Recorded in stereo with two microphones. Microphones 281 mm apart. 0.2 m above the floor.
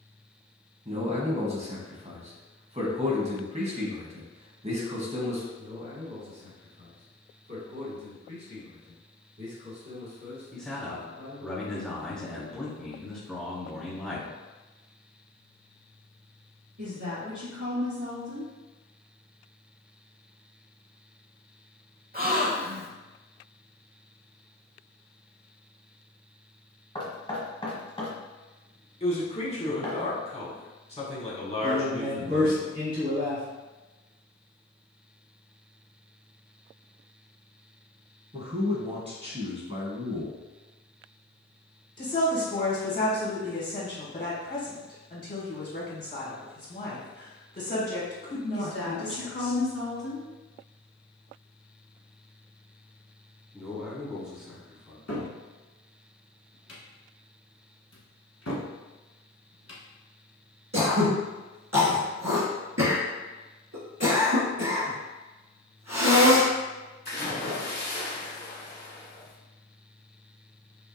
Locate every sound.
0.8 s a man speaking: 25° right (ahead or behind), 1.0 m
5.6 s a man speaking: 40° right (ahead or behind), 1.9 m
10.5 s a man speaking: 5° left (ahead or behind), 1.1 m
16.8 s a woman speaking: 60° right (ahead or behind), 2.0 m
22.1 s a gasp: 35° right (ahead or behind), 0.6 m
26.9 s knocking: 20° left (ahead or behind), 1.0 m
29.0 s a man speaking: 25° left (ahead or behind), 1.4 m
31.6 s a man speaking: 45° right (ahead or behind), 1.9 m
38.3 s a man speaking: 20° right (ahead or behind), 1.7 m
42.0 s a woman speaking: 40° left (ahead or behind), 1.7 m
48.5 s a woman speaking: 55° left (ahead or behind), 1.9 m
53.5 s a man speaking: 5° right (ahead or behind), 1.2 m
55.1 s a cupboard door: 60° left (ahead or behind), 1.0 m
60.7 s throat clearing: 65° right (ahead or behind), 1.1 m
67.0 s a splash: 40° left (ahead or behind), 1.4 m